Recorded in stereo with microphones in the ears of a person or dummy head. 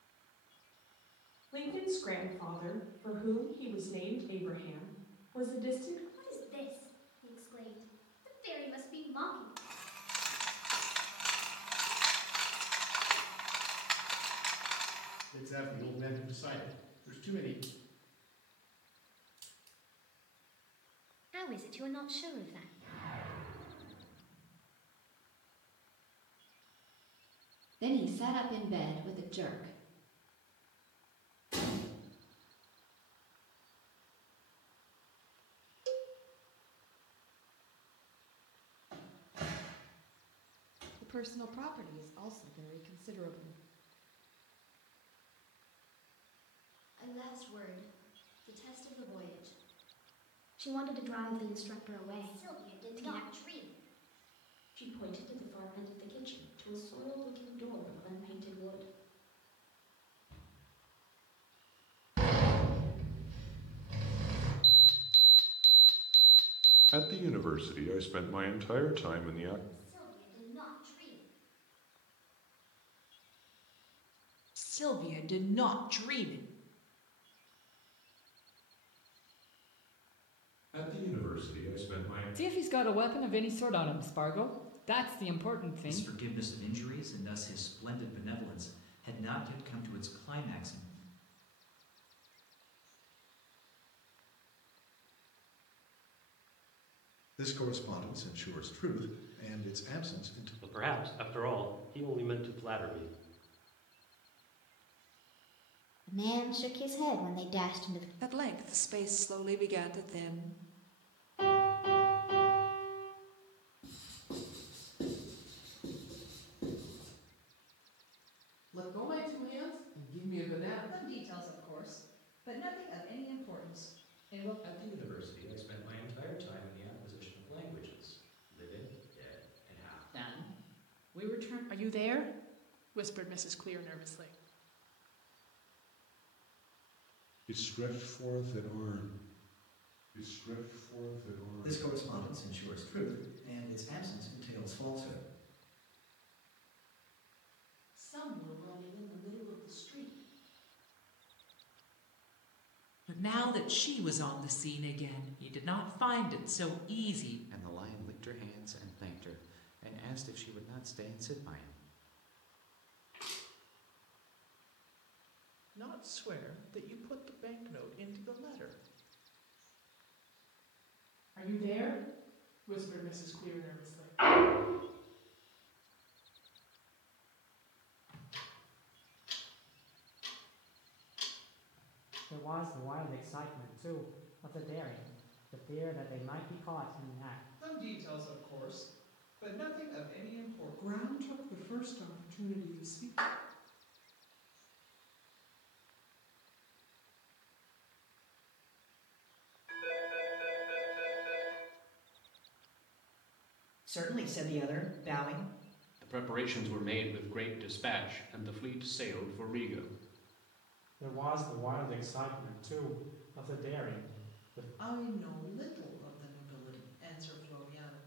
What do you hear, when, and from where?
1.5 s a woman speaking: 20° left (ahead or behind), 2 m
6.2 s a woman speaking: 80° left, 2 m
9.6 s a dropped coin: centre (ahead or behind), 0.6 m
15.3 s a man speaking: 85° left, 1.7 m
17.6 s a crack: 25° right (ahead or behind), 2 m
21.3 s a woman speaking: 5° right (ahead or behind), 0.8 m
22.8 s a whoosh: 45° right (ahead or behind), 1.0 m
27.8 s a woman speaking: 50° right (ahead or behind), 0.7 m
31.5 s a door slam: 15° left (ahead or behind), 1.7 m
35.9 s a cowbell: 80° right, 0.9 m
38.9 s a cupboard door: 35° right (ahead or behind), 0.8 m
41.0 s a woman speaking: 50° right (ahead or behind), 0.5 m
47.0 s a woman speaking: 65° left (ahead or behind), 1.8 m
50.6 s a woman speaking: 10° right (ahead or behind), 1.5 m
52.2 s a woman speaking: 5° left (ahead or behind), 2.5 m
54.8 s a woman speaking: 50° left (ahead or behind), 2 m
60.3 s a cupboard door: 30° left (ahead or behind), 2 m
62.2 s a sliding door: 45° right (ahead or behind), 1.9 m
64.6 s an alarm: 10° right (ahead or behind), 0.6 m
66.9 s a man speaking: 5° right (ahead or behind), 0.6 m
69.7 s a woman speaking: 15° left (ahead or behind), 3.5 m
74.6 s a woman speaking: 60° left (ahead or behind), 0.8 m
80.7 s a man speaking: 55° left (ahead or behind), 3 m
82.3 s a man speaking: 35° left (ahead or behind), 0.5 m
85.9 s a man speaking: 75° left (ahead or behind), 1.3 m
90.9 s a snare drum: 70° left (ahead or behind), 3 m
97.4 s a man speaking: 60° left (ahead or behind), 1.0 m
100.6 s a man speaking: 10° right (ahead or behind), 1.0 m
106.1 s a woman speaking: 25° left (ahead or behind), 0.8 m
108.2 s a woman speaking: 60° right (ahead or behind), 0.6 m
111.4 s a piano: 35° left (ahead or behind), 3.5 m
113.8 s writing: 35° left (ahead or behind), 1.7 m
118.7 s a woman speaking: 65° left (ahead or behind), 1.0 m
120.9 s a woman speaking: 30° left (ahead or behind), 1.0 m
124.6 s a man speaking: 50° left (ahead or behind), 2 m
130.1 s a man speaking: 20° right (ahead or behind), 1.6 m
131.7 s a woman speaking: 75° right (ahead or behind), 0.6 m
137.5 s a man speaking: 35° left (ahead or behind), 1.0 m
140.1 s a man speaking: 20° left (ahead or behind), 2.5 m
141.6 s a man speaking: 75° left (ahead or behind), 1.9 m
147.9 s a woman speaking: 25° left (ahead or behind), 3.5 m
153.1 s a woman speaking: 60° left (ahead or behind), 0.8 m
157.5 s a man speaking: 70° right (ahead or behind), 0.7 m
163.1 s crushing: 60° left (ahead or behind), 3 m
165.8 s a woman speaking: 70° right (ahead or behind), 0.8 m
171.4 s a woman speaking: 10° left (ahead or behind), 2.5 m
174.2 s a clunk: 15° left (ahead or behind), 3 m
178.1 s ticking: 45° left (ahead or behind), 1.5 m
182.3 s a man speaking: 15° left (ahead or behind), 0.7 m
187.6 s a woman speaking: 50° left (ahead or behind), 3.5 m
190.8 s a woman speaking: 45° left (ahead or behind), 1.4 m
193.2 s a clap: 20° left (ahead or behind), 3.5 m
199.7 s a phone ringing: 55° left (ahead or behind), 4 m
203.9 s a man speaking: 5° left (ahead or behind), 1.7 m
206.0 s a man speaking: centre (ahead or behind), 1.5 m
211.0 s a man speaking: 35° right (ahead or behind), 1.5 m
214.8 s a woman speaking: 45° left (ahead or behind), 1.6 m